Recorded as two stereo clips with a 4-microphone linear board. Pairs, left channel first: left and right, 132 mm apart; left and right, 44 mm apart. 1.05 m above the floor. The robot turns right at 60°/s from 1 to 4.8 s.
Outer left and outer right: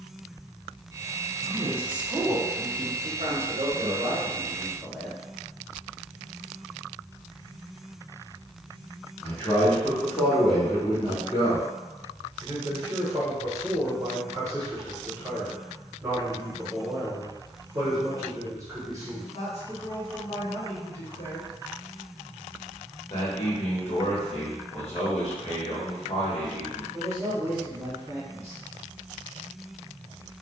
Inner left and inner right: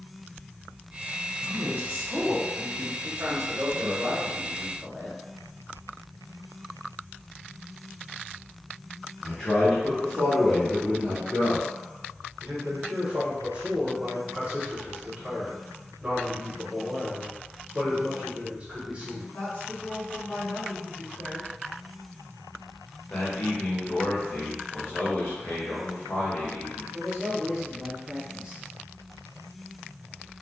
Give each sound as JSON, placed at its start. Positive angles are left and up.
{"t": 1.4, "sound": "a woman speaking", "azimuth_deg": -70, "distance_m": 1.3}
{"t": 3.0, "sound": "a man speaking", "azimuth_deg": -95, "distance_m": 0.8}
{"t": 9.2, "sound": "a man speaking", "side_deg": 20, "distance_m": 0.9}
{"t": 12.4, "sound": "a man speaking", "side_deg": -25, "distance_m": 1.1}
{"t": 19.3, "sound": "a woman speaking", "side_deg": 50, "distance_m": 1.3}
{"t": 23.1, "sound": "a man speaking", "side_deg": 50, "distance_m": 1.1}
{"t": 26.9, "sound": "a man speaking", "side_deg": -25, "distance_m": 0.9}